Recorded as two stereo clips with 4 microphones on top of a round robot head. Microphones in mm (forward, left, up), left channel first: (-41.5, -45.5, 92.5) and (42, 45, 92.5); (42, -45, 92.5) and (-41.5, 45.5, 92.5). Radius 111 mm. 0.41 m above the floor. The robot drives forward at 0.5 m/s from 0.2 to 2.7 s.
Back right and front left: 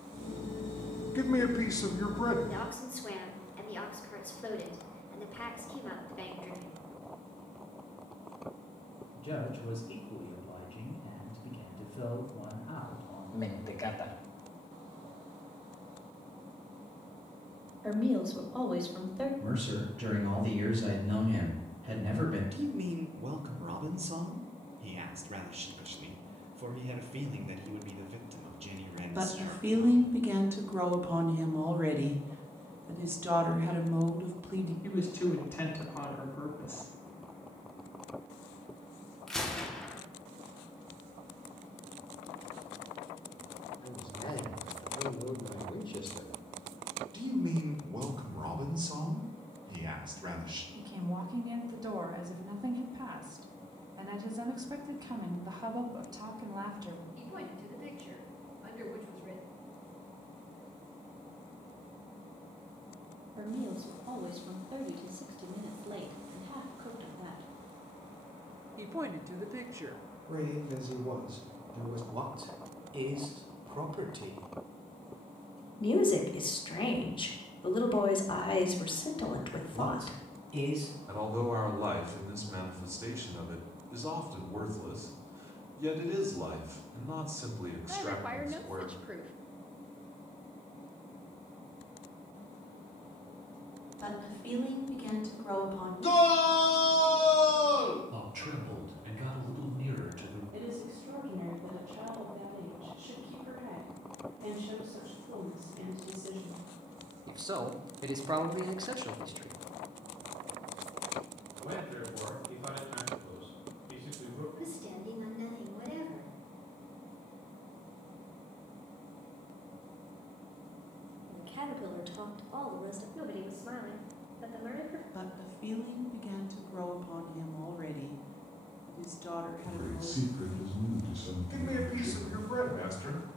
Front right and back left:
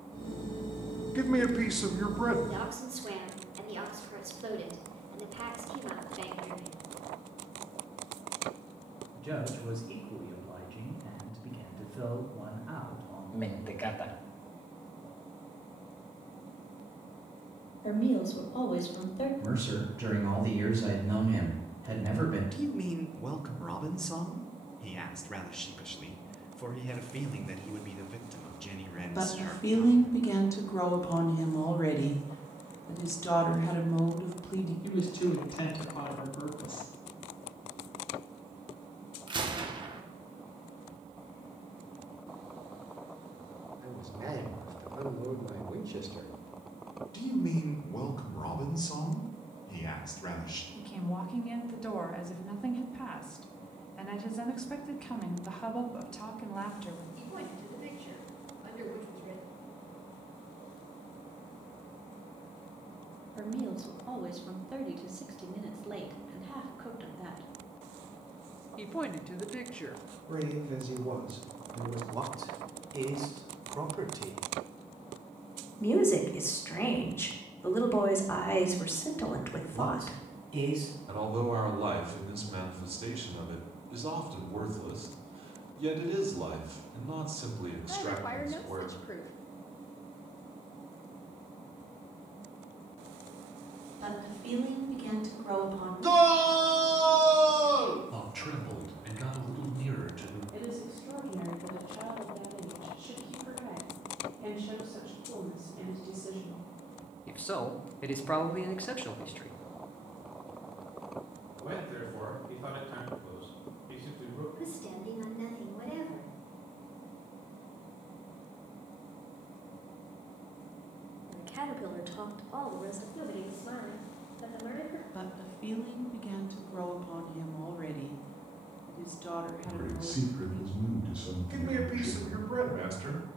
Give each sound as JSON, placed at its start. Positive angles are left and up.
{"t": 1.1, "sound": "a man speaking", "azimuth_deg": -105, "distance_m": 1.0}
{"t": 2.5, "sound": "a woman speaking", "azimuth_deg": 150, "distance_m": 1.7}
{"t": 9.2, "sound": "a man speaking", "azimuth_deg": -150, "distance_m": 2.0}
{"t": 13.3, "sound": "a man speaking", "azimuth_deg": -110, "distance_m": 1.2}
{"t": 17.8, "sound": "a woman speaking", "azimuth_deg": -35, "distance_m": 2.0}
{"t": 19.4, "sound": "a man speaking", "azimuth_deg": 70, "distance_m": 3.5}
{"t": 22.5, "sound": "a man speaking", "azimuth_deg": 35, "distance_m": 1.2}
{"t": 29.1, "sound": "a woman speaking", "azimuth_deg": -5, "distance_m": 1.3}
{"t": 34.8, "sound": "a woman speaking", "azimuth_deg": -70, "distance_m": 1.8}
{"t": 39.3, "sound": "a gunshot", "azimuth_deg": 145, "distance_m": 1.1}
{"t": 43.8, "sound": "a man speaking", "azimuth_deg": -175, "distance_m": 1.4}
{"t": 47.1, "sound": "a man speaking", "azimuth_deg": 5, "distance_m": 1.7}
{"t": 50.8, "sound": "a woman speaking", "azimuth_deg": 30, "distance_m": 1.4}
{"t": 57.1, "sound": "a woman speaking", "azimuth_deg": 120, "distance_m": 3.0}
{"t": 63.4, "sound": "a woman speaking", "azimuth_deg": 50, "distance_m": 1.2}
{"t": 68.8, "sound": "a woman speaking", "azimuth_deg": 25, "distance_m": 0.8}
{"t": 70.3, "sound": "a man speaking", "azimuth_deg": 95, "distance_m": 1.8}
{"t": 72.1, "sound": "a man speaking", "azimuth_deg": 80, "distance_m": 1.4}
{"t": 75.8, "sound": "a woman speaking", "azimuth_deg": -110, "distance_m": 1.4}
{"t": 79.7, "sound": "a man speaking", "azimuth_deg": 90, "distance_m": 3.5}
{"t": 81.1, "sound": "a man speaking", "azimuth_deg": 110, "distance_m": 2.0}
{"t": 87.9, "sound": "a woman speaking", "azimuth_deg": -20, "distance_m": 0.9}
{"t": 94.0, "sound": "a woman speaking", "azimuth_deg": 150, "distance_m": 2.5}
{"t": 96.0, "sound": "a shout", "azimuth_deg": -170, "distance_m": 2.0}
{"t": 98.1, "sound": "a man speaking", "azimuth_deg": 40, "distance_m": 2.5}
{"t": 100.5, "sound": "a woman speaking", "azimuth_deg": 60, "distance_m": 2.0}
{"t": 107.3, "sound": "a man speaking", "azimuth_deg": 20, "distance_m": 0.9}
{"t": 111.6, "sound": "a man speaking", "azimuth_deg": 70, "distance_m": 2.5}
{"t": 114.5, "sound": "a woman speaking", "azimuth_deg": 30, "distance_m": 3.5}
{"t": 121.3, "sound": "a woman speaking", "azimuth_deg": 65, "distance_m": 1.5}
{"t": 123.2, "sound": "a woman speaking", "azimuth_deg": -20, "distance_m": 1.3}
{"t": 125.1, "sound": "a woman speaking", "azimuth_deg": -100, "distance_m": 1.3}
{"t": 129.7, "sound": "a man speaking", "azimuth_deg": 55, "distance_m": 2.0}
{"t": 131.5, "sound": "a man speaking", "azimuth_deg": 170, "distance_m": 2.5}